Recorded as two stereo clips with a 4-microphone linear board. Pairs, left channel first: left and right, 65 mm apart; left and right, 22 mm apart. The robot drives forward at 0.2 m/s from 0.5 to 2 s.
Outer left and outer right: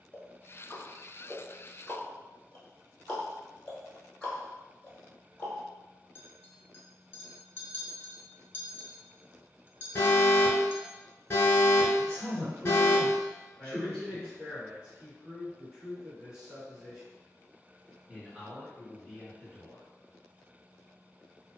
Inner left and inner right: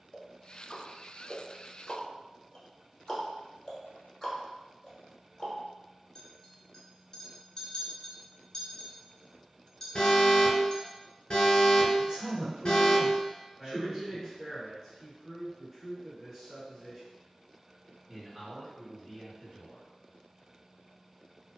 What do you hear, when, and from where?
0.1 s ticking: 15° left (ahead or behind), 0.9 m
6.2 s a clink: 20° left (ahead or behind), 0.6 m
9.9 s an alarm: 35° left (ahead or behind), 1.0 m
12.0 s a woman speaking: 40° right (ahead or behind), 1.6 m
13.6 s a man speaking: 10° right (ahead or behind), 1.3 m
18.1 s a man speaking: 15° right (ahead or behind), 1.9 m